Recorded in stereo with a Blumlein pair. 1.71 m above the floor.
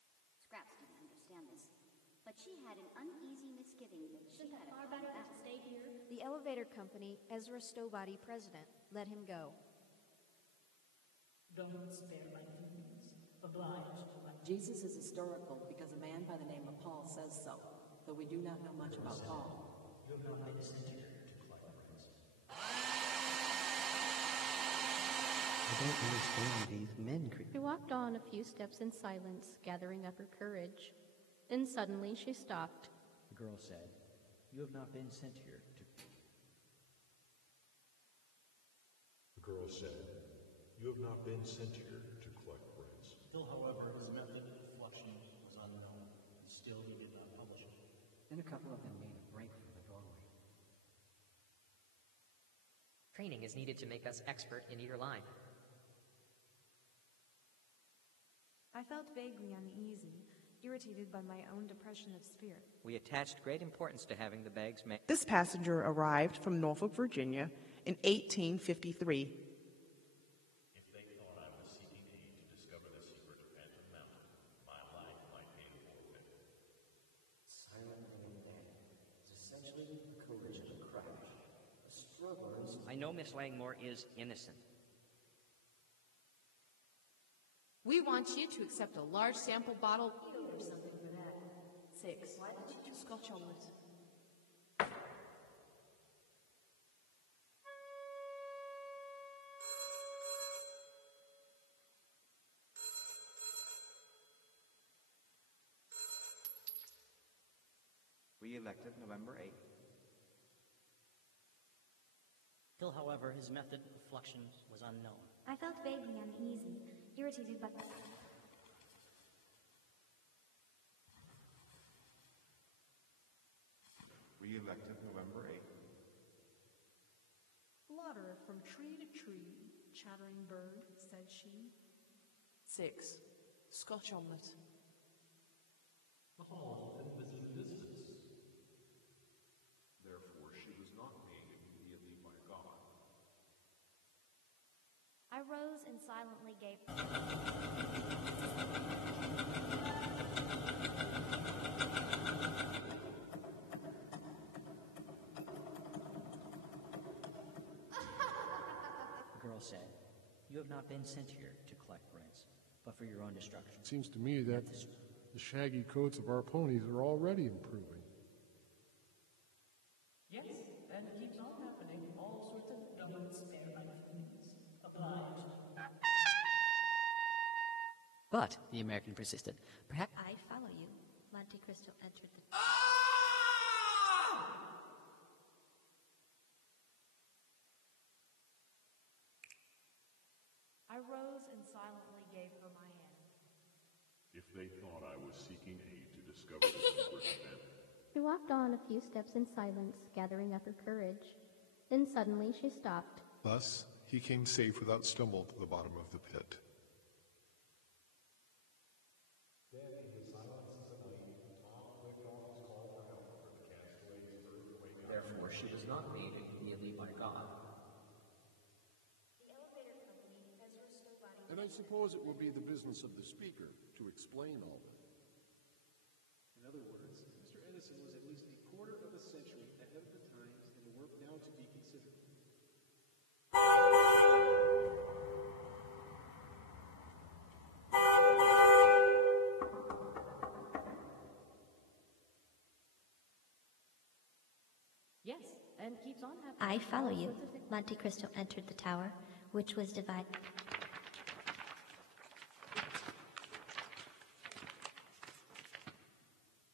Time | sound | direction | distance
0.4 | a woman speaking | straight ahead | 4 m
4.3 | a woman speaking | 50° right | 4 m
6.1 | a woman speaking | 20° left | 1.1 m
11.5 | a woman speaking | 65° left | 5.5 m
14.4 | a woman speaking | 35° right | 3.5 m
18.8 | a man speaking | 60° left | 9 m
22.5 | a hair dryer | 25° right | 0.6 m
25.7 | a man speaking | 15° right | 1.7 m
27.5 | a woman speaking | 25° right | 1.0 m
33.3 | a man speaking | 15° left | 1.7 m
36.0 | a microwave | 20° right | 3 m
39.4 | a man speaking | 35° left | 5.5 m
43.3 | a man speaking | 70° right | 2.5 m
48.3 | a man speaking | 35° right | 3 m
53.1 | a man speaking | 45° right | 1.5 m
58.7 | a woman speaking | 35° left | 1.6 m
62.8 | a man speaking | 35° right | 0.7 m
65.1 | a woman speaking | 5° left | 0.7 m
70.7 | a man speaking | 55° left | 8 m
77.5 | a man speaking | 65° right | 5 m
82.9 | a man speaking | 30° right | 1.3 m
87.8 | a woman speaking | 65° left | 0.9 m
90.2 | a woman speaking | 65° left | 8 m
91.9 | a woman speaking | 35° left | 3.5 m
94.8 | a door slam | 45° left | 1.8 m
97.6 | a flute | 10° right | 1.8 m
99.6 | a phone ringing | 65° right | 3 m
106.4 | a clink | 45° right | 4.5 m
108.4 | a man speaking | straight ahead | 2.5 m
112.8 | a man speaking | 55° right | 1.0 m
115.5 | a woman speaking | 45° right | 3 m
117.8 | a drawer | 55° left | 9 m
124.4 | a man speaking | 60° right | 2.5 m
127.9 | a woman speaking | 40° left | 2.5 m
132.7 | a woman speaking | 65° left | 0.8 m
136.4 | a man speaking | 50° left | 7.5 m
140.0 | a man speaking | 55° left | 3.5 m
145.3 | a woman speaking | 45° right | 1.2 m
146.9 | ticking | 20° left | 4 m
152.9 | keys jangling | 45° left | 5.5 m
157.9 | laughter | 50° right | 3 m
159.3 | a man speaking | 30° right | 2 m
163.8 | a man speaking | 45° right | 0.6 m
170.3 | a woman speaking | 55° left | 7.5 m
172.9 | a woman speaking | 60° left | 9 m
175.8 | a trumpet | 30° right | 0.6 m
178.3 | a man speaking | 10° left | 0.6 m
180.2 | a woman speaking | 65° left | 0.9 m
182.5 | a scream | 55° left | 4 m
189.4 | a finger snap | 25° right | 1.4 m
190.9 | a woman speaking | 45° right | 2 m
194.3 | a man speaking | 10° right | 3 m
196.6 | a giggle | 65° left | 0.9 m
198.2 | a woman speaking | 50° left | 0.6 m
203.4 | a man speaking | 65° left | 0.6 m
209.7 | a man speaking | 50° left | 7 m
215.0 | a man speaking | 65° right | 3 m
219.4 | a woman speaking | 45° left | 6.5 m
221.5 | a man speaking | 65° right | 0.8 m
226.6 | a man speaking | 35° right | 4.5 m
233.5 | a car horn | 45° left | 7 m
239.6 | knocking | 35° left | 5 m
245.2 | a woman speaking | 15° right | 2.5 m
246.6 | a woman speaking | 30° left | 1.3 m
250.3 | a rattle | 25° right | 1.4 m